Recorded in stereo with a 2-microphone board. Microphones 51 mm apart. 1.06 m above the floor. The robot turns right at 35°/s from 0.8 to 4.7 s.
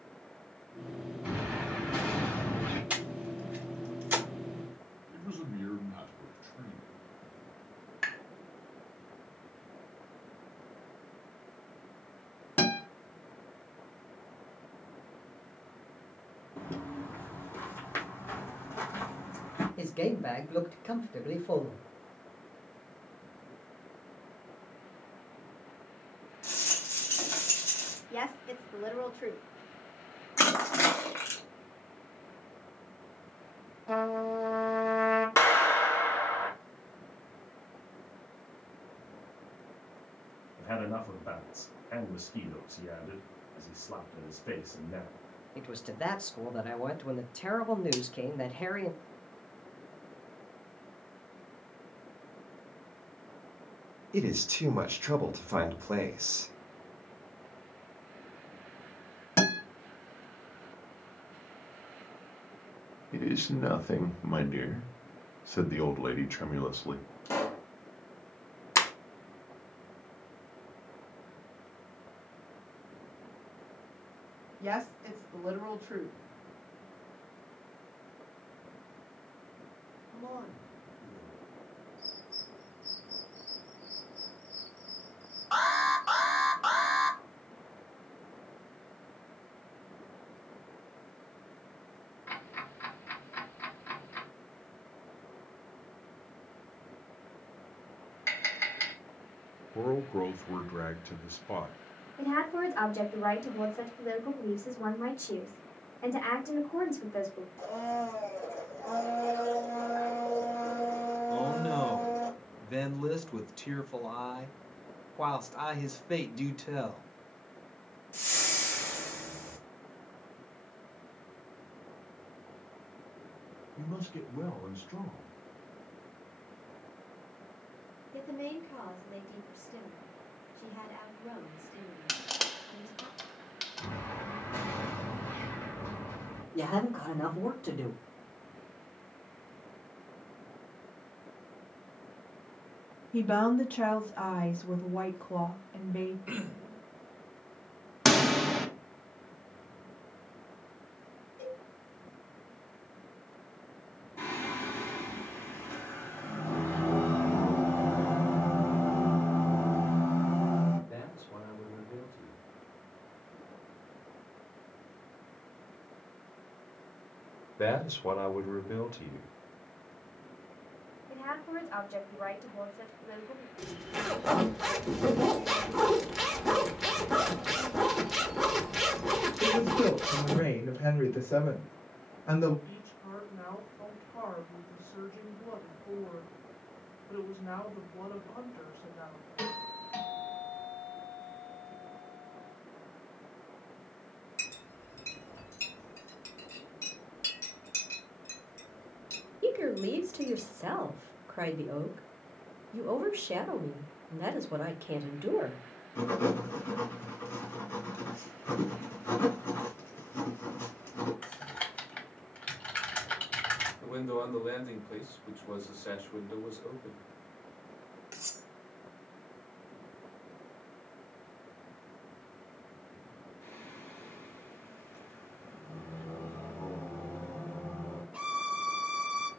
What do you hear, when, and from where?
1.2 s an explosion: 20° right, 2.5 m; by 2.8 s 35° left, 2.5 m
2.9 s breathing: 30° right (ahead or behind), 1.0 m; by 4.2 s 50° right (ahead or behind), 1.0 m
5.1 s a man speaking: 45° right (ahead or behind), 1.3 m
8.0 s tapping: 10° left (ahead or behind), 0.8 m
12.6 s a guitar: 50° left (ahead or behind), 1.5 m
16.6 s footsteps: 45° left (ahead or behind), 1.5 m; by 19.7 s 65° left (ahead or behind), 3 m
19.8 s a man speaking: 35° left (ahead or behind), 1.1 m
26.4 s a rattle: 80° left, 2.5 m
28.1 s a woman speaking: 40° left (ahead or behind), 0.8 m
30.4 s crushing: 70° left (ahead or behind), 1.3 m
33.9 s a trumpet: centre (ahead or behind), 0.9 m
35.4 s a clap: 75° left (ahead or behind), 3 m
40.6 s a man speaking: 75° left (ahead or behind), 2 m
45.5 s a man speaking: 25° left (ahead or behind), 0.6 m
47.9 s a splash: 60° right (ahead or behind), 0.5 m
54.1 s a man speaking: 55° right (ahead or behind), 0.6 m
59.4 s a guitar: 65° left (ahead or behind), 2 m
63.1 s a man speaking: 55° left (ahead or behind), 0.7 m
67.2 s a pop: 60° left (ahead or behind), 0.8 m
68.8 s breaking glass: 70° left (ahead or behind), 0.7 m
74.6 s a woman speaking: 60° right (ahead or behind), 1.1 m
80.1 s a man speaking: 80° left, 3 m
82.0 s a bird: 70° right (ahead or behind), 1.0 m
85.5 s an alarm: 5° left (ahead or behind), 1.0 m
92.3 s ticking: 50° left (ahead or behind), 0.8 m
98.3 s tapping: 65° left (ahead or behind), 2.5 m
99.8 s a man speaking: 45° left (ahead or behind), 0.6 m
102.2 s a woman speaking: 75° left (ahead or behind), 1.9 m
107.6 s a blender: 75° left (ahead or behind), 3 m
111.3 s a man speaking: 10° left (ahead or behind), 0.6 m
118.1 s a whoosh: 45° left (ahead or behind), 1.2 m
123.8 s a man speaking: 60° left (ahead or behind), 2.5 m
128.1 s a woman speaking: 75° left (ahead or behind), 3 m
132.1 s crushing: centre (ahead or behind), 0.5 m
133.8 s an explosion: 80° left, 2.0 m
136.5 s a man speaking: 75° left (ahead or behind), 1.6 m
143.1 s a woman speaking: 30° left (ahead or behind), 0.8 m
146.3 s throat clearing: 35° right (ahead or behind), 0.5 m
148.1 s a pop: 5° left (ahead or behind), 0.7 m
151.4 s a cowbell: 60° left (ahead or behind), 1.5 m
154.2 s singing: 60° left (ahead or behind), 1.9 m
160.9 s a man speaking: 75° left (ahead or behind), 1.8 m
167.6 s a man speaking: 65° left (ahead or behind), 0.9 m
171.1 s a woman speaking: 60° left (ahead or behind), 1.5 m
173.6 s a zipper: 5° right (ahead or behind), 0.7 m
179.4 s a woman speaking: 75° left (ahead or behind), 2.5 m
182.7 s a woman speaking: 75° left (ahead or behind), 3 m
189.4 s a doorbell: 45° left (ahead or behind), 1.7 m
194.4 s a clink: 75° left (ahead or behind), 2.5 m
199.4 s a woman speaking: 65° right (ahead or behind), 0.8 m
205.9 s writing: 65° left (ahead or behind), 2.5 m
211.2 s typing on a keyboard: 30° left (ahead or behind), 0.7 m
213.8 s a man speaking: 45° left (ahead or behind), 1.4 m
218.1 s cutlery clinking: 65° right (ahead or behind), 0.5 m
223.4 s singing: 80° left, 1.9 m
228.1 s a violin: 25° right (ahead or behind), 0.8 m